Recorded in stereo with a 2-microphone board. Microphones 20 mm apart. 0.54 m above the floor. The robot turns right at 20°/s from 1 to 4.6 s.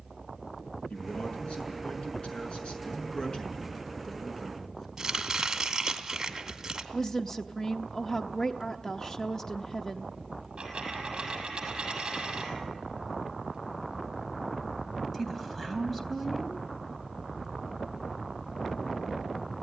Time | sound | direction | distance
0.9 | a man speaking | 95° left | 5.5 m
5.0 | chopping | 25° right (ahead or behind) | 2.5 m
6.9 | a woman speaking | 25° left (ahead or behind) | 0.9 m
10.6 | a dropped coin | 45° right (ahead or behind) | 6.5 m
15.1 | a woman speaking | 10° left (ahead or behind) | 3.5 m